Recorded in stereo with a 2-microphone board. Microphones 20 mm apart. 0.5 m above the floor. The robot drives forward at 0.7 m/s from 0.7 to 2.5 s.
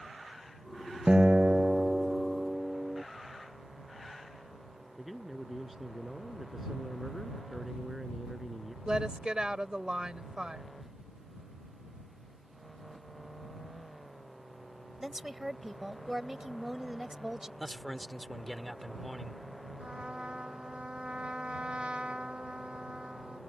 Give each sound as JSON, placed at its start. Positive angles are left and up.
{"t": 1.1, "sound": "a guitar", "side_deg": -80}
{"t": 5.0, "sound": "a man speaking", "side_deg": -5}
{"t": 8.8, "sound": "a woman speaking", "side_deg": -50}
{"t": 15.0, "sound": "a woman speaking", "side_deg": -25}
{"t": 17.6, "sound": "a man speaking", "side_deg": 5}
{"t": 19.8, "sound": "a trumpet", "side_deg": -65}